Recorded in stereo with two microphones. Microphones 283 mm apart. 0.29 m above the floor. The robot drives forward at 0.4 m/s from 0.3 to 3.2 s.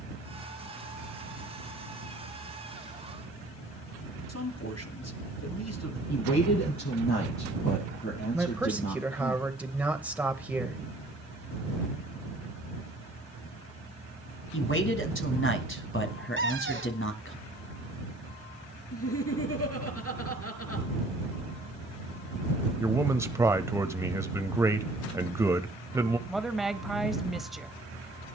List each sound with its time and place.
4.3 s a man speaking: 60° left (ahead or behind), 2.5 m
6.1 s a man speaking: 50° left (ahead or behind), 7.5 m
8.3 s a man speaking: 5° right (ahead or behind), 1.3 m
14.5 s a man speaking: 45° left (ahead or behind), 2.5 m
16.4 s a cupboard door: 40° right (ahead or behind), 2 m
18.9 s laughter: 55° left (ahead or behind), 4.5 m
22.8 s a man speaking: 10° right (ahead or behind), 1.0 m
26.3 s a woman speaking: centre (ahead or behind), 1.3 m